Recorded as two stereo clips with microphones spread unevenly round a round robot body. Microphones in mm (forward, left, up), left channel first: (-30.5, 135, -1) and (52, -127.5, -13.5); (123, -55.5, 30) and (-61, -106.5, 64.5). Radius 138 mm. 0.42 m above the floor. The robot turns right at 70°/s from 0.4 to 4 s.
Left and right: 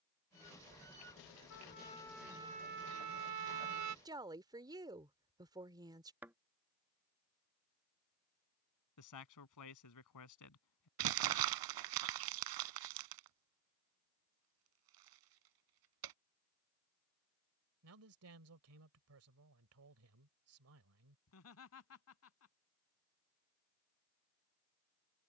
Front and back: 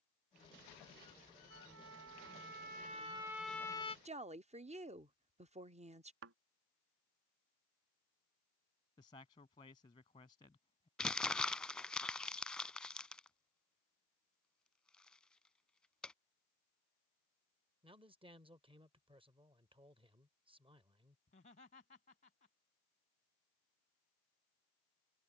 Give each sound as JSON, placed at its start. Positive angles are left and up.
{"t": 1.5, "sound": "a trumpet", "azimuth_deg": 150}
{"t": 4.0, "sound": "a woman speaking", "azimuth_deg": -130}
{"t": 6.2, "sound": "a thud", "azimuth_deg": -155}
{"t": 9.0, "sound": "a man speaking", "azimuth_deg": 85}
{"t": 11.0, "sound": "crumpling", "azimuth_deg": -75}
{"t": 17.8, "sound": "a man speaking", "azimuth_deg": -100}
{"t": 21.3, "sound": "laughter", "azimuth_deg": 70}